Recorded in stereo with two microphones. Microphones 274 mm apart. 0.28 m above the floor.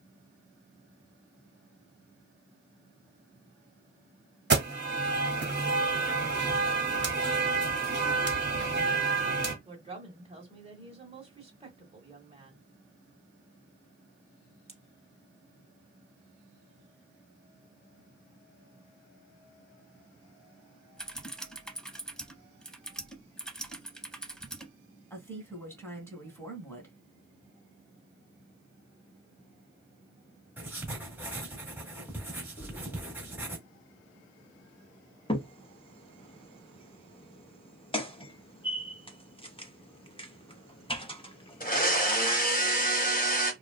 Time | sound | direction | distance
4.5 | an alarm | 45° right (ahead or behind) | 1.4 m
9.7 | a woman speaking | 25° right (ahead or behind) | 1.5 m
14.7 | a pop | 40° right (ahead or behind) | 1.7 m
21.0 | typing on a keyboard | 5° left (ahead or behind) | 0.5 m
25.1 | a woman speaking | 10° left (ahead or behind) | 1.3 m
30.6 | writing | 10° right (ahead or behind) | 1.9 m
32.6 | a splash | 40° left (ahead or behind) | 1.3 m
35.3 | a crack | 20° left (ahead or behind) | 0.6 m
41.6 | a blender | 30° left (ahead or behind) | 0.8 m